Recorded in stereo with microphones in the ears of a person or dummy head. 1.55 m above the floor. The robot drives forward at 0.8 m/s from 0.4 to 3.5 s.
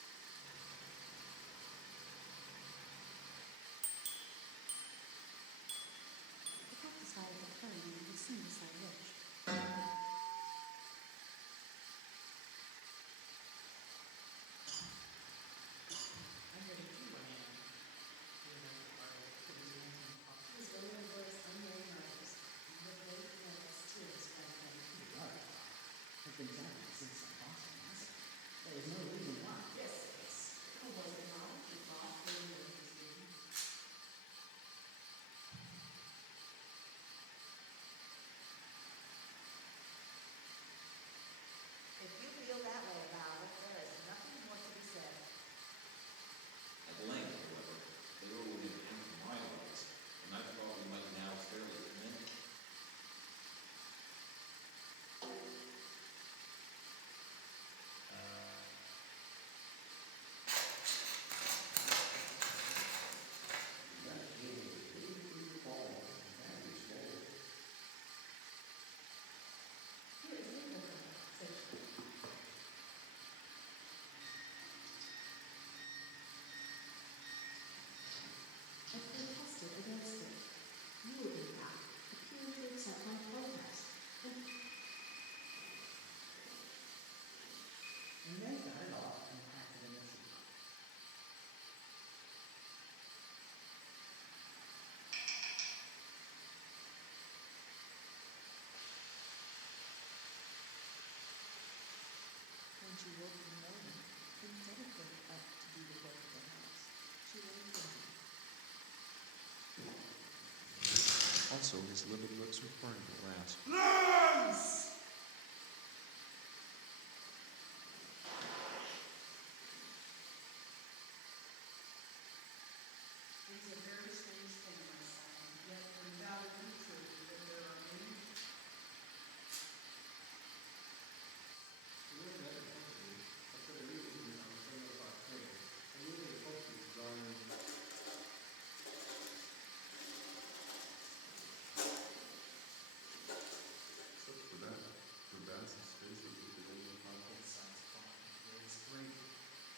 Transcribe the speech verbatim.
The counter-side of clothing is seen so rich. I'm ready to do one hand. His women voice unmarried mothers, and with late nervous tears from them. You are. I've been traveling since Boston, hasn't it? There is no reason why. Yes, yes. Who was it now? You thought they were interested. If you feel that way about it, there is nothing more to be said. At length, however, they were within half a mile of us, and I thought we might now fairly commend it. But protested against it. You, in fact, appear to accept my protest. And then got it off and packed it in the seat. When she woke in the morning, instead of going up to do the work of the house, she lay down. Also, his livid looks were burning at last. Yes! It's a very strange thing, my son, yet undoubtedly true that there are many. The way that is happening, I said a little bit on the same about things. I really hope it's done. For that, for that, some space that we could only find. It sounds fun. It's great.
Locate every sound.
3.8 s a bell: 5° right (ahead or behind), 0.6 m
6.7 s a woman speaking: 55° right (ahead or behind), 0.5 m
9.5 s a guitar: 25° right (ahead or behind), 3 m
14.7 s a cough: 45° right (ahead or behind), 1.3 m
16.5 s a man speaking: 65° right (ahead or behind), 1.2 m
20.4 s a woman speaking: 60° left (ahead or behind), 1.4 m
24.9 s a man speaking: 30° right (ahead or behind), 1.0 m
29.7 s a woman speaking: 70° right (ahead or behind), 3.5 m
32.2 s a camera shutter: 60° right (ahead or behind), 2.5 m
35.5 s an explosion: 65° right (ahead or behind), 3 m
42.0 s a woman speaking: 60° right (ahead or behind), 1.2 m
46.9 s a man speaking: 50° right (ahead or behind), 2.5 m
52.3 s a snare drum: 35° left (ahead or behind), 1.3 m
55.2 s a snare drum: 25° right (ahead or behind), 0.7 m
58.1 s a piano: 45° left (ahead or behind), 2 m
60.5 s scissors: 45° right (ahead or behind), 0.8 m
63.8 s a man speaking: 55° right (ahead or behind), 2.5 m
70.2 s a woman speaking: 30° left (ahead or behind), 1.5 m
71.7 s knocking: 60° right (ahead or behind), 0.8 m
74.0 s a microwave: 70° right (ahead or behind), 3.5 m
78.9 s a woman speaking: 50° left (ahead or behind), 0.9 m
84.5 s a phone ringing: 45° left (ahead or behind), 1.1 m
88.2 s a man speaking: 55° right (ahead or behind), 1.0 m
95.1 s tapping: 75° right (ahead or behind), 3 m
98.7 s a hiss: 15° left (ahead or behind), 1.0 m
102.8 s a woman speaking: 25° right (ahead or behind), 0.8 m
107.7 s breaking glass: 70° right (ahead or behind), 3 m
109.8 s crumpling: 55° left (ahead or behind), 2 m
111.5 s a man speaking: 70° right (ahead or behind), 0.6 m
113.7 s a shout: 55° right (ahead or behind), 1.3 m
118.2 s a gunshot: 35° right (ahead or behind), 1.4 m
123.5 s a woman speaking: 55° right (ahead or behind), 2 m
128.3 s a camera shutter: 75° right (ahead or behind), 3 m
132.1 s a man speaking: 15° left (ahead or behind), 1.5 m
137.5 s writing: 65° left (ahead or behind), 0.7 m
144.2 s a man speaking: 75° right (ahead or behind), 1.4 m
147.3 s a man speaking: 25° right (ahead or behind), 1.3 m